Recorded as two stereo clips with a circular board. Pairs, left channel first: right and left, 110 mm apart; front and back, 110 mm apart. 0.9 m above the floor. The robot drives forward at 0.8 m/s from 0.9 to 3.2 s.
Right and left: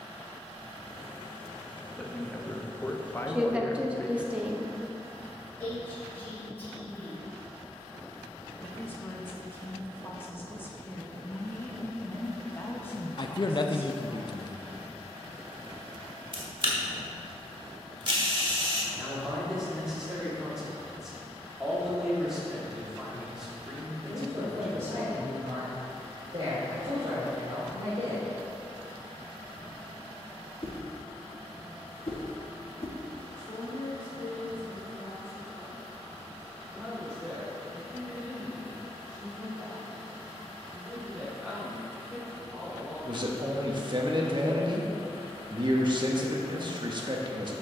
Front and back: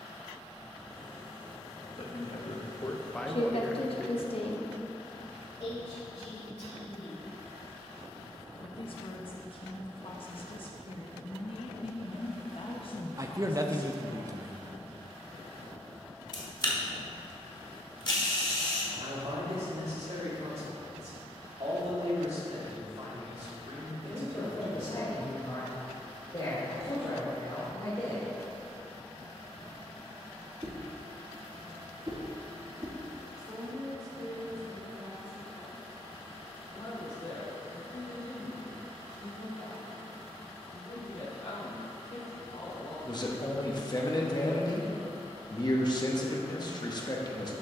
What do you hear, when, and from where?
2.0 s a man speaking: 10° right, 1.2 m; by 4.3 s 70° right, 0.6 m
3.3 s a woman speaking: 15° left, 1.0 m
5.6 s a woman speaking: 20° right, 2.5 m
8.6 s a woman speaking: 25° right, 0.9 m
13.2 s a man speaking: 130° right, 0.5 m
16.3 s a camera shutter: 50° left, 1.2 m
18.9 s a man speaking: 175° left, 2.5 m
24.0 s a man speaking: 45° left, 2 m
30.6 s a whoosh: 120° right, 1.2 m
33.4 s a woman speaking: 125° right, 2.5 m
36.7 s a man speaking: 5° left, 2.5 m
43.0 s a man speaking: 45° left, 1.0 m